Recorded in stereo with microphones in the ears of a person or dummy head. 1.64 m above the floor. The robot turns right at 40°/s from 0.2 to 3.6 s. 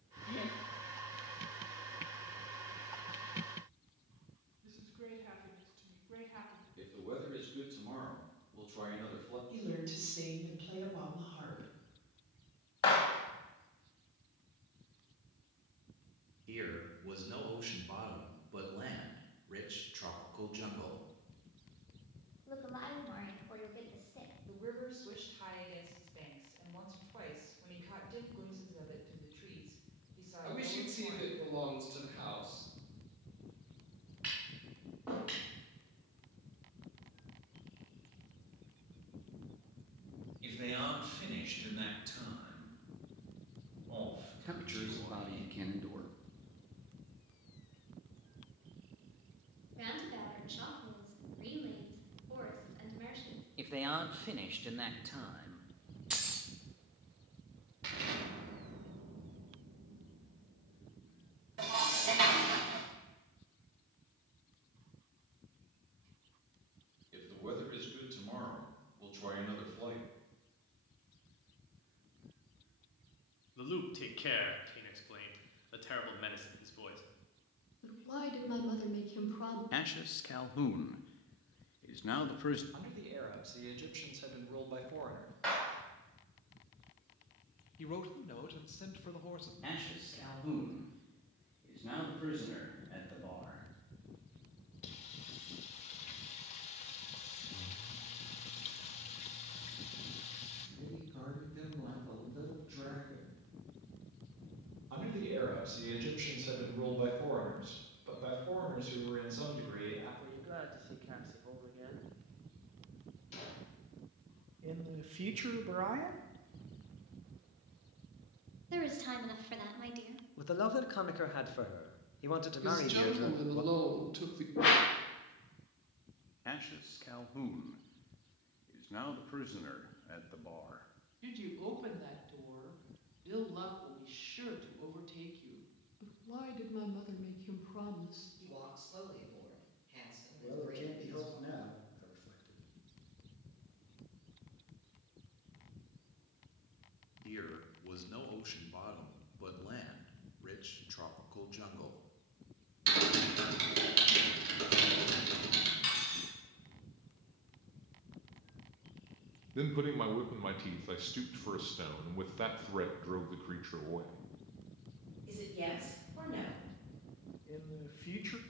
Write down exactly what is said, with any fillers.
This is great happiness to me, great happiness. If the weather is good tomorrow, we'll try another flight. He learned to sing and play upon the harp. Here was no ocean bottom, but land, rich tropical jungle. Look alive, Martin, or you'll get the stick. The river swished high against its banks, and once or twice, when he caught dim glimpses of it through the trees, he saw I a wish yellow you'd see if it swan. belongs to the house. If they aren't finished in that time, off to the Temperatures cloudy in Canondor. Roundabout are chalk hills, green lanes, forests, and marshes. If they aren't finished in that time. If the weather is good tomorrow, we'll try another flight. The loop take care, Kane exclaimed, a terrible menace in his voice. But why did my mother make him promise? Cassius Calhoun is now the first. Under the Arabs, the Egyptians had been ruled by foreigners. He wrote the note and sent for the horses. Cassius Calhoun is now the prisoner at the bar. He guarded them like a little dragon. Under the Arabs, the Egyptians had been ruled by foreigners, but by foreigners who were in some degree. Were you glad to see Cassie home again? In the future, Brian? There is time enough for that, my dear. With the love that Connachar had for her, he wanted to His marry Deirdre. This gentleman alone took the... Cassius Calhoun is now the prisoner at the bar. Should you open that door, ill luck will be sure to overtake you. But why did my mother make him promise? He walked slowly aboard, handsome and well, it can't be helped now, I reflected. Here was no ocean bottom, but land, rich tropical jungle. Then putting my whip in my teeth, I stooped for a stone, and with that threat drove the creature away. Is it yes or no? In the future?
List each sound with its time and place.
0.3 s laughter: 40° left (ahead or behind), 0.5 m; by 0.6 s 25° left (ahead or behind), 0.5 m
4.6 s a woman speaking: 70° right (ahead or behind), 1.1 m
6.8 s a man speaking: 30° right (ahead or behind), 4 m
9.5 s a woman speaking: 40° right (ahead or behind), 4 m
12.8 s a gunshot: 25° left (ahead or behind), 1.2 m
16.5 s a man speaking: 55° right (ahead or behind), 1.7 m
22.5 s a woman speaking: 20° left (ahead or behind), 1.8 m
24.5 s a woman speaking: 25° right (ahead or behind), 2.5 m
30.4 s a man speaking: 45° right (ahead or behind), 2.5 m
34.2 s tapping: 10° right (ahead or behind), 4 m
40.4 s a man speaking: 50° right (ahead or behind), 3.5 m
44.5 s a man speaking: 10° right (ahead or behind), 1.0 m
49.8 s a woman speaking: 70° right (ahead or behind), 3 m
53.6 s a man speaking: 5° right (ahead or behind), 0.7 m
56.1 s keys jangling: centre (ahead or behind), 0.7 m
57.8 s an explosion: 55° right (ahead or behind), 1.3 m
61.6 s dishes clattering: 20° right (ahead or behind), 0.9 m
67.1 s a man speaking: 20° right (ahead or behind), 3.5 m
73.6 s a man speaking: 70° left (ahead or behind), 1.1 m
77.8 s a woman speaking: 70° left (ahead or behind), 1.2 m
79.7 s a man speaking: 70° left (ahead or behind), 0.5 m
82.7 s a man speaking: 60° right (ahead or behind), 1.3 m
85.4 s a gunshot: 5° left (ahead or behind), 4.5 m
87.8 s a man speaking: 40° left (ahead or behind), 0.7 m
89.6 s a man speaking: 5° right (ahead or behind), 2 m
94.8 s singing: 40° left (ahead or behind), 0.6 m
100.8 s a woman speaking: 15° right (ahead or behind), 2.5 m
104.9 s a man speaking: 80° right, 2.5 m
110.2 s a woman speaking: 30° right (ahead or behind), 0.7 m
113.3 s a gunshot: 40° left (ahead or behind), 1.4 m
114.6 s a man speaking: 30° right (ahead or behind), 0.6 m
118.7 s a woman speaking: 50° right (ahead or behind), 1.1 m
120.4 s a man speaking: 80° left, 0.6 m
122.6 s a woman speaking: 55° right (ahead or behind), 1.3 m
124.5 s a whoosh: 55° left (ahead or behind), 1.5 m
126.5 s a man speaking: 15° left (ahead or behind), 0.6 m
131.2 s a woman speaking: 60° right (ahead or behind), 1.7 m
136.0 s a woman speaking: 45° left (ahead or behind), 0.8 m
138.4 s a man speaking: 50° right (ahead or behind), 2.5 m
140.4 s a man speaking: 70° left (ahead or behind), 1.7 m
147.2 s a man speaking: 70° left (ahead or behind), 0.8 m
152.9 s typing on a keyboard: 75° right (ahead or behind), 2.0 m
155.8 s cutlery clinking: 60° left (ahead or behind), 3 m
159.6 s a man speaking: 15° right (ahead or behind), 0.5 m
165.3 s a woman speaking: 40° right (ahead or behind), 4 m
167.5 s a man speaking: 20° left (ahead or behind), 0.7 m